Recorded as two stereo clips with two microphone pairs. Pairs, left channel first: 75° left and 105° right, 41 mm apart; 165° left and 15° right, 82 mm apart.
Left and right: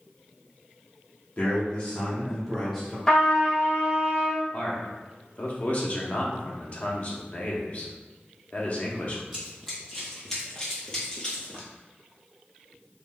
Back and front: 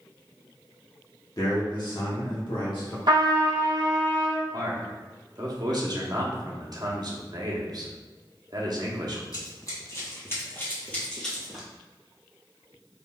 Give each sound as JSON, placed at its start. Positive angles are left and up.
{"t": 1.4, "sound": "a man speaking", "azimuth_deg": 125, "distance_m": 0.9}
{"t": 3.1, "sound": "a trumpet", "azimuth_deg": 10, "distance_m": 1.0}
{"t": 4.5, "sound": "a man speaking", "azimuth_deg": 25, "distance_m": 0.9}
{"t": 9.3, "sound": "running footsteps", "azimuth_deg": 165, "distance_m": 1.9}